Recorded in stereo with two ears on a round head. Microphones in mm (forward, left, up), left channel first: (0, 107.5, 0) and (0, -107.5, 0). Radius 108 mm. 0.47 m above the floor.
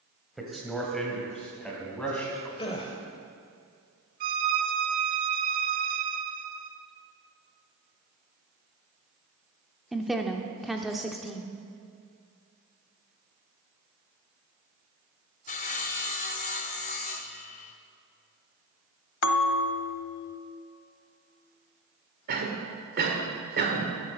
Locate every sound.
0.4 s a man speaking: centre (ahead or behind), 2 m; by 2.5 s 5° left (ahead or behind), 3 m
2.6 s a gasp: 25° left (ahead or behind), 1.3 m
4.2 s a violin: 40° right (ahead or behind), 1.2 m
9.9 s a woman speaking: centre (ahead or behind), 0.7 m
15.5 s sawing: 35° left (ahead or behind), 0.8 m
19.2 s a bell: 70° left (ahead or behind), 0.8 m
22.3 s a cough: 45° right (ahead or behind), 1.8 m